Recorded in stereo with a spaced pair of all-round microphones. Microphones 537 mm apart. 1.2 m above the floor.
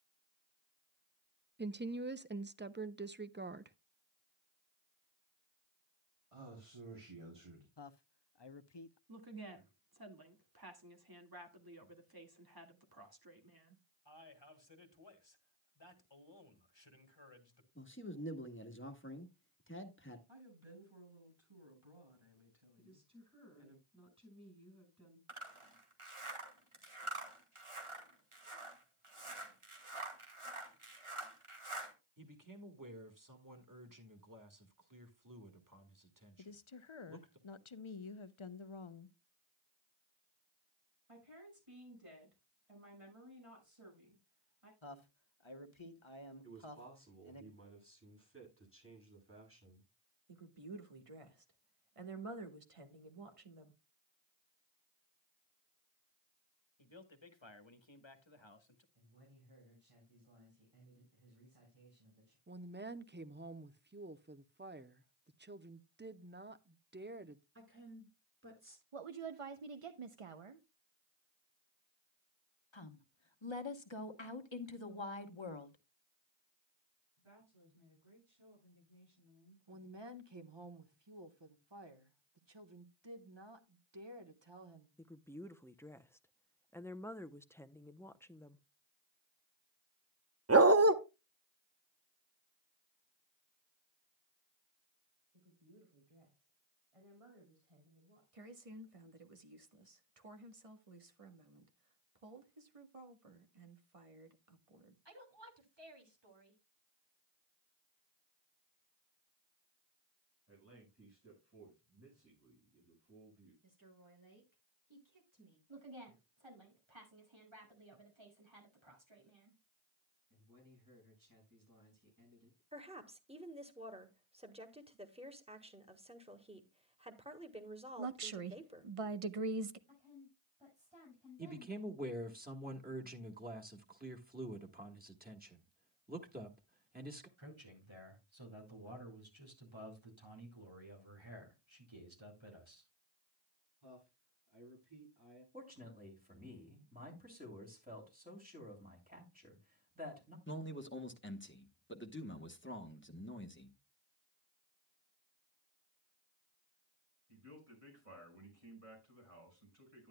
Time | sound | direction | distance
1.6 | a woman speaking | 20° right (ahead or behind) | 0.6 m
6.3 | a man speaking | 85° right | 3.5 m
7.8 | a man speaking | 50° left (ahead or behind) | 0.6 m
9.1 | a woman speaking | 40° right (ahead or behind) | 1.9 m
14.1 | a man speaking | 55° left (ahead or behind) | 1.8 m
17.8 | a man speaking | 20° left (ahead or behind) | 1.4 m
20.3 | a woman speaking | 65° right (ahead or behind) | 8 m
22.8 | a woman speaking | 10° right (ahead or behind) | 5.5 m
25.3 | a zipper | 65° right (ahead or behind) | 2 m
32.2 | a man speaking | 35° right (ahead or behind) | 1.8 m
36.4 | a woman speaking | 65° left (ahead or behind) | 0.7 m
41.1 | a woman speaking | 85° right | 6.5 m
44.8 | a man speaking | 60° left (ahead or behind) | 1.3 m
46.4 | a man speaking | 25° right (ahead or behind) | 6.5 m
50.3 | a woman speaking | 80° right | 1.6 m
56.8 | a man speaking | 55° left (ahead or behind) | 1.3 m
59.0 | a man speaking | 85° right | 4.5 m
62.5 | a woman speaking | 20° right (ahead or behind) | 0.6 m
67.5 | a woman speaking | 25° right (ahead or behind) | 4.5 m
68.9 | a woman speaking | 70° right (ahead or behind) | 0.7 m
72.7 | a woman speaking | 55° left (ahead or behind) | 1.3 m
77.2 | a woman speaking | 60° right (ahead or behind) | 9 m
79.7 | a woman speaking | 50° right (ahead or behind) | 1.4 m
85.0 | a woman speaking | 5° left (ahead or behind) | 0.6 m
90.5 | a dog barking | 30° right (ahead or behind) | 0.8 m
95.3 | a woman speaking | 85° right | 3.5 m
98.3 | a woman speaking | 90° right | 1.5 m
105.0 | a woman speaking | 50° right (ahead or behind) | 2.5 m
110.5 | a man speaking | 30° right (ahead or behind) | 5.5 m
113.6 | a woman speaking | 35° right (ahead or behind) | 6 m
115.7 | a woman speaking | 60° right (ahead or behind) | 6 m
120.3 | a man speaking | 35° right (ahead or behind) | 7 m
122.7 | a woman speaking | 10° right (ahead or behind) | 1.4 m
128.0 | a woman speaking | 80° right | 0.8 m
129.9 | a woman speaking | 15° right (ahead or behind) | 6 m
131.4 | a man speaking | 15° right (ahead or behind) | 1.4 m
137.4 | a man speaking | 60° right (ahead or behind) | 4 m
143.8 | a man speaking | 50° right (ahead or behind) | 9 m
145.5 | a man speaking | 15° right (ahead or behind) | 3 m
150.5 | a man speaking | 20° left (ahead or behind) | 1.1 m
157.3 | a man speaking | 85° right | 6 m